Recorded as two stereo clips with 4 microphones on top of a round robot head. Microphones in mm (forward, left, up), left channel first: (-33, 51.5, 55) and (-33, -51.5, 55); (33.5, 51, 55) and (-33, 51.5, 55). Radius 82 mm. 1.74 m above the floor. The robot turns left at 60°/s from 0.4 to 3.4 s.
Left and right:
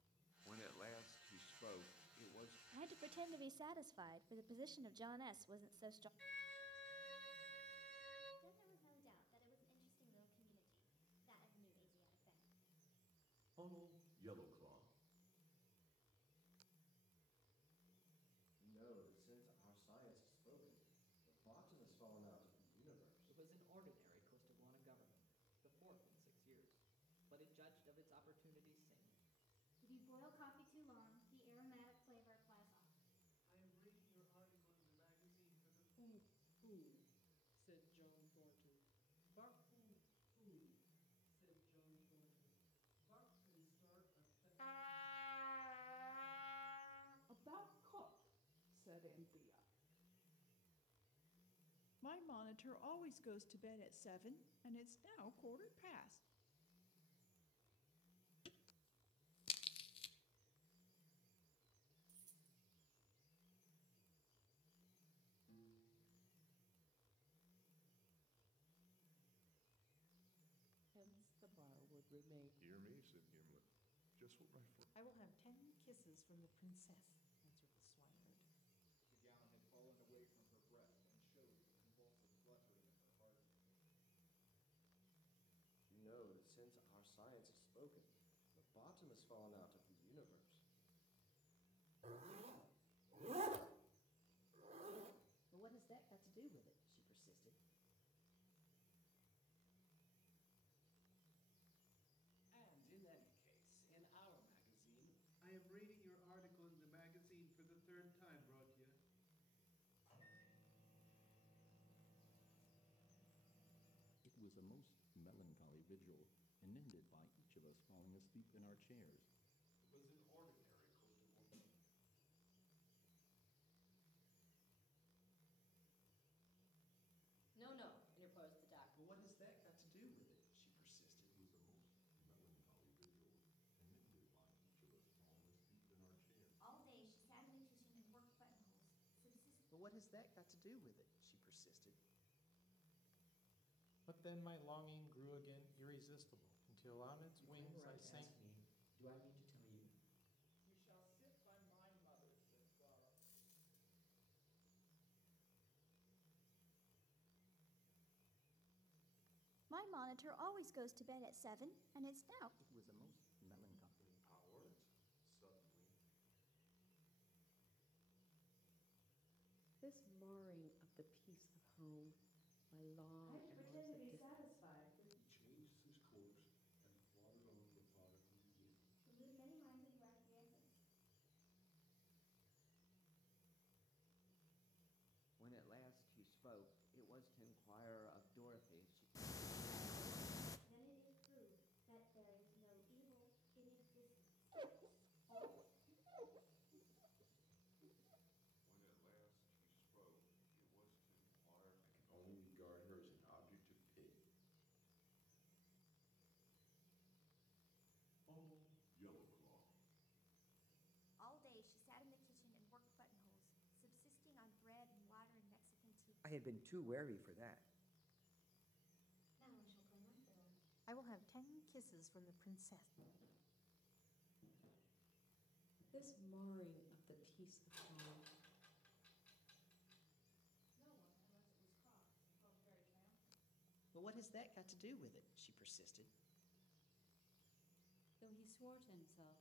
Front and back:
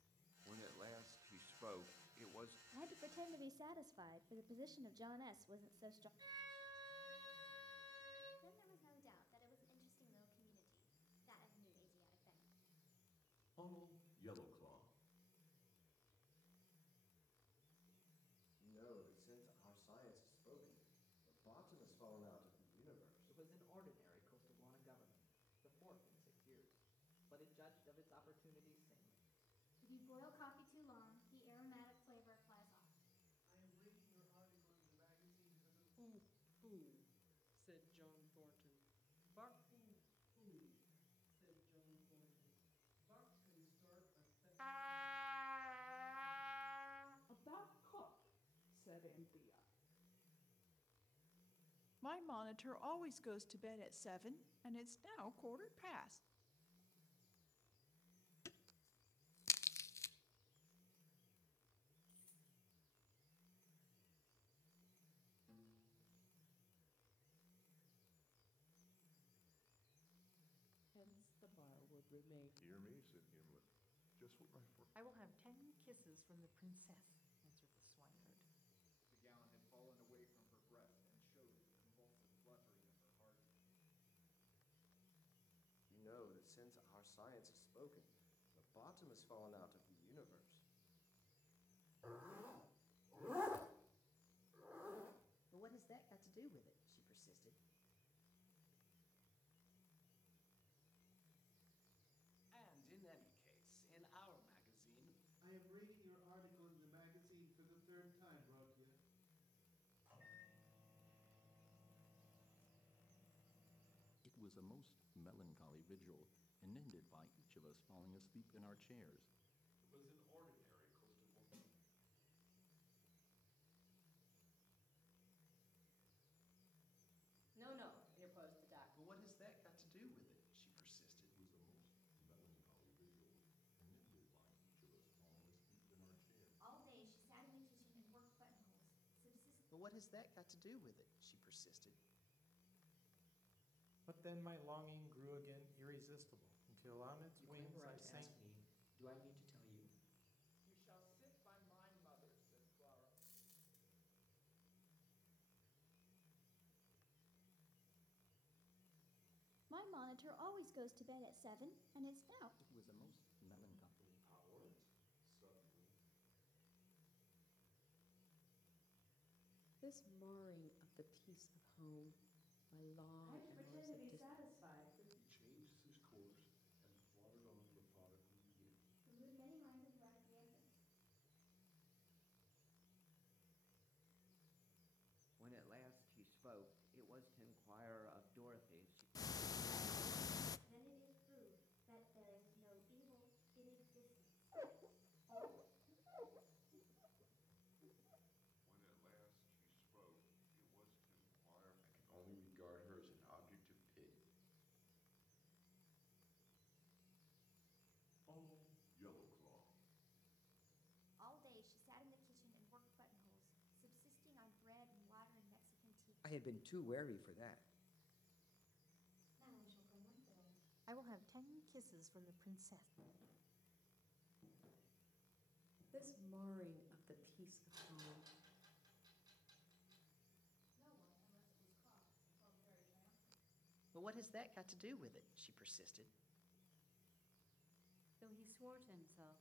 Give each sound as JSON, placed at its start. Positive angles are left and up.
{"t": 0.5, "sound": "a man speaking", "azimuth_deg": -175, "distance_m": 0.8}
{"t": 2.7, "sound": "a woman speaking", "azimuth_deg": -100, "distance_m": 0.6}
{"t": 6.2, "sound": "a violin", "azimuth_deg": 170, "distance_m": 4.0}
{"t": 8.4, "sound": "a woman speaking", "azimuth_deg": 35, "distance_m": 2.5}
{"t": 13.6, "sound": "a man speaking", "azimuth_deg": -30, "distance_m": 2.5}
{"t": 18.6, "sound": "a man speaking", "azimuth_deg": 30, "distance_m": 3.5}
{"t": 23.3, "sound": "a man speaking", "azimuth_deg": -80, "distance_m": 1.4}
{"t": 29.8, "sound": "a woman speaking", "azimuth_deg": 30, "distance_m": 2.5}
{"t": 33.5, "sound": "a man speaking", "azimuth_deg": 135, "distance_m": 8.0}
{"t": 36.0, "sound": "a woman speaking", "azimuth_deg": 95, "distance_m": 1.5}
{"t": 39.7, "sound": "a woman speaking", "azimuth_deg": 125, "distance_m": 9.0}
{"t": 44.6, "sound": "a trumpet", "azimuth_deg": 105, "distance_m": 1.3}
{"t": 47.3, "sound": "a woman speaking", "azimuth_deg": -30, "distance_m": 0.9}
{"t": 52.0, "sound": "a woman speaking", "azimuth_deg": 85, "distance_m": 0.5}
{"t": 58.5, "sound": "a crack", "azimuth_deg": 45, "distance_m": 0.6}
{"t": 62.1, "sound": "keys jangling", "azimuth_deg": -75, "distance_m": 0.6}
{"t": 65.5, "sound": "a piano", "azimuth_deg": 90, "distance_m": 2.5}
{"t": 70.9, "sound": "a woman speaking", "azimuth_deg": -30, "distance_m": 1.0}
{"t": 72.6, "sound": "a man speaking", "azimuth_deg": -80, "distance_m": 1.1}
{"t": 75.0, "sound": "a woman speaking", "azimuth_deg": 110, "distance_m": 1.2}
{"t": 79.1, "sound": "a man speaking", "azimuth_deg": 60, "distance_m": 4.0}
{"t": 85.9, "sound": "a man speaking", "azimuth_deg": 40, "distance_m": 1.5}
{"t": 92.0, "sound": "a zipper", "azimuth_deg": -100, "distance_m": 1.9}
{"t": 95.5, "sound": "a man speaking", "azimuth_deg": 35, "distance_m": 0.9}
{"t": 102.5, "sound": "a man speaking", "azimuth_deg": 80, "distance_m": 2.5}
{"t": 105.4, "sound": "a man speaking", "azimuth_deg": 170, "distance_m": 4.5}
{"t": 110.0, "sound": "a microwave", "azimuth_deg": 120, "distance_m": 8.5}
{"t": 114.2, "sound": "a man speaking", "azimuth_deg": 80, "distance_m": 0.5}
{"t": 119.8, "sound": "a man speaking", "azimuth_deg": 110, "distance_m": 8.0}
{"t": 121.5, "sound": "a snare drum", "azimuth_deg": 115, "distance_m": 6.5}
{"t": 127.5, "sound": "a woman speaking", "azimuth_deg": 135, "distance_m": 3.5}
{"t": 129.0, "sound": "a man speaking", "azimuth_deg": 75, "distance_m": 3.0}
{"t": 131.2, "sound": "a man speaking", "azimuth_deg": 20, "distance_m": 4.0}
{"t": 136.6, "sound": "a woman speaking", "azimuth_deg": 140, "distance_m": 6.0}
{"t": 139.7, "sound": "a man speaking", "azimuth_deg": 25, "distance_m": 0.8}
{"t": 144.1, "sound": "a man speaking", "azimuth_deg": 135, "distance_m": 1.3}
{"t": 147.4, "sound": "a man speaking", "azimuth_deg": 95, "distance_m": 5.0}
{"t": 150.7, "sound": "a woman speaking", "azimuth_deg": 75, "distance_m": 5.0}
{"t": 153.2, "sound": "a dropped coin", "azimuth_deg": 90, "distance_m": 3.0}
{"t": 159.7, "sound": "a woman speaking", "azimuth_deg": -150, "distance_m": 0.6}
{"t": 162.6, "sound": "a man speaking", "azimuth_deg": -25, "distance_m": 1.0}
{"t": 164.0, "sound": "a man speaking", "azimuth_deg": 155, "distance_m": 5.0}
{"t": 169.8, "sound": "a woman speaking", "azimuth_deg": 10, "distance_m": 0.8}
{"t": 173.2, "sound": "a woman speaking", "azimuth_deg": 130, "distance_m": 4.0}
{"t": 175.2, "sound": "a man speaking", "azimuth_deg": 110, "distance_m": 5.5}
{"t": 179.1, "sound": "a woman speaking", "azimuth_deg": 150, "distance_m": 5.0}
{"t": 185.4, "sound": "a man speaking", "azimuth_deg": 130, "distance_m": 0.7}
{"t": 189.2, "sound": "ticking", "azimuth_deg": 30, "distance_m": 0.6}
{"t": 190.7, "sound": "a woman speaking", "azimuth_deg": 120, "distance_m": 4.0}
{"t": 194.5, "sound": "a squeak", "azimuth_deg": -115, "distance_m": 0.7}
{"t": 198.7, "sound": "a man speaking", "azimuth_deg": 105, "distance_m": 4.5}
{"t": 201.8, "sound": "a man speaking", "azimuth_deg": 105, "distance_m": 4.5}
{"t": 208.3, "sound": "a man speaking", "azimuth_deg": 50, "distance_m": 3.0}
{"t": 211.2, "sound": "a woman speaking", "azimuth_deg": 150, "distance_m": 1.5}
{"t": 216.2, "sound": "a man speaking", "azimuth_deg": -20, "distance_m": 0.5}
{"t": 219.4, "sound": "a woman speaking", "azimuth_deg": 145, "distance_m": 9.0}
{"t": 220.9, "sound": "a woman speaking", "azimuth_deg": 150, "distance_m": 0.6}
{"t": 223.0, "sound": "footsteps", "azimuth_deg": 110, "distance_m": 3.5}
{"t": 225.9, "sound": "a woman speaking", "azimuth_deg": 125, "distance_m": 2.0}
{"t": 227.7, "sound": "a rattle", "azimuth_deg": 165, "distance_m": 5.0}
{"t": 230.8, "sound": "a woman speaking", "azimuth_deg": 125, "distance_m": 9.0}
{"t": 233.9, "sound": "a man speaking", "azimuth_deg": 105, "distance_m": 0.9}
{"t": 238.2, "sound": "a woman speaking", "azimuth_deg": 120, "distance_m": 1.2}